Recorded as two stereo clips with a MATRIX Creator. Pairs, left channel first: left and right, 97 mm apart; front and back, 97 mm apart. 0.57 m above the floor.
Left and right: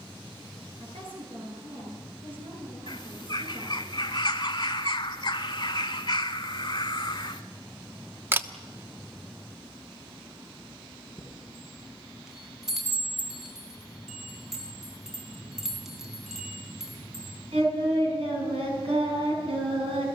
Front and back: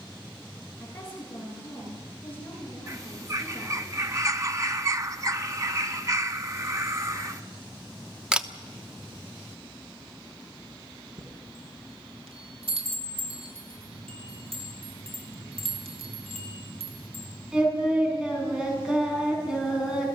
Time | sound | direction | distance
0.8 | a woman speaking | 70° right | 9.5 m
2.9 | a bird | 125° left | 0.9 m
8.3 | a camera shutter | 115° right | 0.9 m
11.2 | a chime | 175° right | 3.5 m
17.5 | singing | 100° right | 5.5 m